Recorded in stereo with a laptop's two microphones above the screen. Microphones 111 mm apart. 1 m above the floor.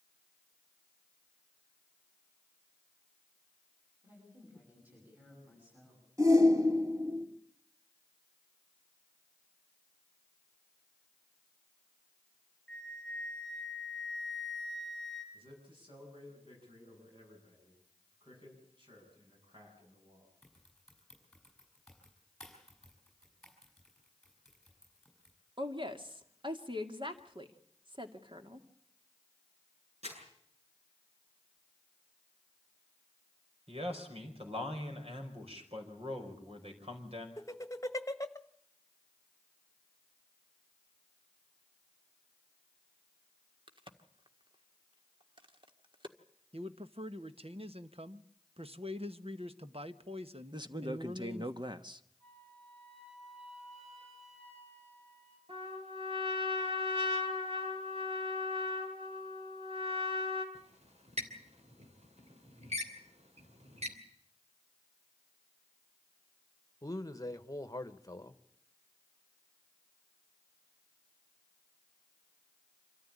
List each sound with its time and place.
4.0 s a woman speaking: 15° right (ahead or behind), 9.5 m
6.2 s a shout: 30° right (ahead or behind), 3 m
12.7 s a flute: 5° left (ahead or behind), 8.5 m
15.3 s a man speaking: 50° right (ahead or behind), 7.5 m
20.4 s typing on a keyboard: 5° left (ahead or behind), 6 m
25.6 s a woman speaking: 50° right (ahead or behind), 2 m
30.0 s crumpling: 80° right, 8 m
33.7 s a man speaking: 65° right (ahead or behind), 5.5 m
37.4 s laughter: 30° left (ahead or behind), 1.3 m
43.7 s a crack: 50° right (ahead or behind), 1.6 m
46.5 s a man speaking: 60° right (ahead or behind), 1.1 m
50.5 s a man speaking: 45° right (ahead or behind), 1.3 m
52.2 s a flute: 85° right, 5 m
55.5 s a trumpet: 60° right (ahead or behind), 4.5 m
60.5 s a squeak: 85° right, 3 m
66.8 s a man speaking: 30° left (ahead or behind), 1.1 m